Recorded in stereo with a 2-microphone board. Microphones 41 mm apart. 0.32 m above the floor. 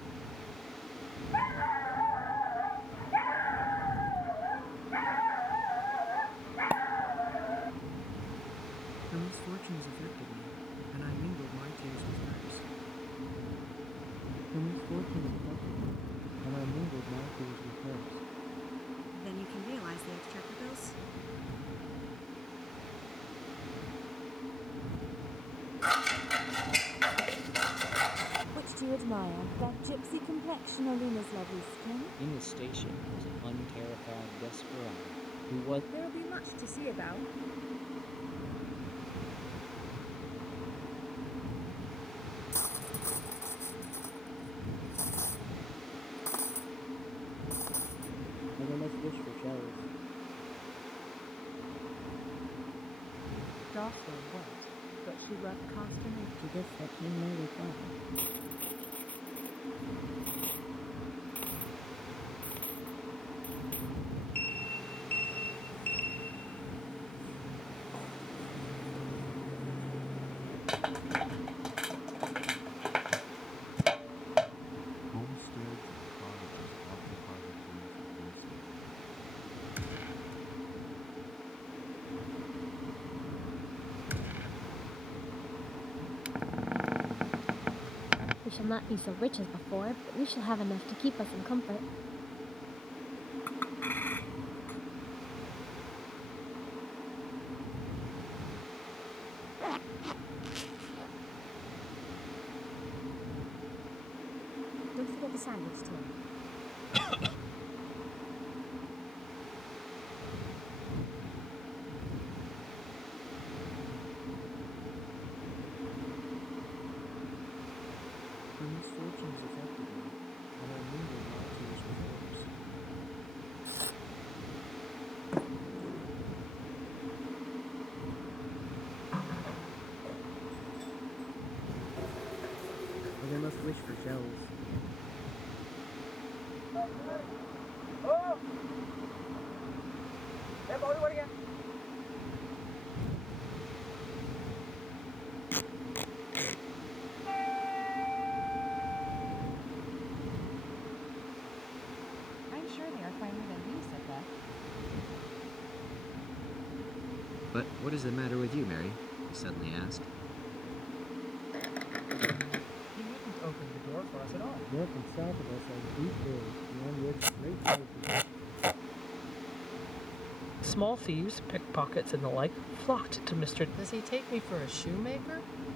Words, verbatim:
Her misfortunes affected me, and I mingled my tears with hers. Her misfortunes affected me, and I mingled my tears with hers. Then you can realize the exchequer bills? Which do you admire, that gypsy complexion or Luna's lovely skin? In the station was an unterrified desperado who was... There will be much to see about. I don't much wish for showers. Docile was, but she left consternation to this that he may reply. We shall not be so rich as before, but we shall have enough to keep us in comfort. Don't forget the sandwich, Tim. Her misfortunes affected me, and I mingled my tears with hers. But they must wish for shells. Oh! Hey, boy, what again? But what is the matter with you, Mary? He suddenly asked. You wouldn't open the door for us at all. North and south of us are deep hills, beyond which great places. Small thieves, pickpockets, and the like flocked to Mister Does he take me for a shoemaker?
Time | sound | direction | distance
1.3 | a dog barking | 90° left | ?
6.7 | a splash | 50° right (ahead or behind) | ?
9.1 | a man speaking | 55° right (ahead or behind) | ?
14.5 | a man speaking | 45° right (ahead or behind) | ?
19.1 | a woman speaking | centre (ahead or behind) | ?
25.8 | scissors | 5° left (ahead or behind) | ?
28.6 | a woman speaking | 85° right | ?
32.2 | a man speaking | 20° left (ahead or behind) | ?
35.9 | a woman speaking | 70° left (ahead or behind) | ?
42.5 | cutlery clinking | 85° left | ?
48.6 | a man speaking | 55° left (ahead or behind) | ?
53.7 | a woman speaking | 40° left (ahead or behind) | ?
56.4 | a woman speaking | 45° right (ahead or behind) | ?
58.1 | cutlery clinking | 40° left (ahead or behind) | ?
64.3 | a sliding door | 45° left (ahead or behind) | ?
70.7 | a rattle | 15° right (ahead or behind) | ?
75.1 | a man speaking | 55° left (ahead or behind) | ?
79.8 | a gunshot | 55° right (ahead or behind) | ?
86.2 | a squeak | 30° right (ahead or behind) | ?
88.5 | a woman speaking | 30° left (ahead or behind) | ?
93.5 | a clink | 60° left (ahead or behind) | ?
99.6 | a zipper | 5° right (ahead or behind) | ?
105.0 | a woman speaking | 70° right (ahead or behind) | ?
106.9 | a cough | 10° left (ahead or behind) | ?
118.6 | a man speaking | 55° left (ahead or behind) | ?
123.7 | tearing paper | 75° right (ahead or behind) | ?
125.3 | a sliding door | 5° right (ahead or behind) | ?
129.1 | a running tap | 5° left (ahead or behind) | ?
133.2 | a man speaking | 70° left (ahead or behind) | ?
136.8 | a shout | 25° left (ahead or behind) | ?
145.5 | tape being pulled | 50° left (ahead or behind) | ?
147.2 | a flute | 20° left (ahead or behind) | ?
152.5 | a woman speaking | 10° left (ahead or behind) | ?
157.5 | a man speaking | 10° left (ahead or behind) | ?
161.5 | a microwave | 35° left (ahead or behind) | ?
163.0 | a man speaking | 30° left (ahead or behind) | ?
164.7 | a man speaking | 65° left (ahead or behind) | ?
167.2 | tape being pulled | 55° right (ahead or behind) | ?
170.6 | a woman speaking | 30° left (ahead or behind) | ?
173.8 | a woman speaking | 10° right (ahead or behind) | ?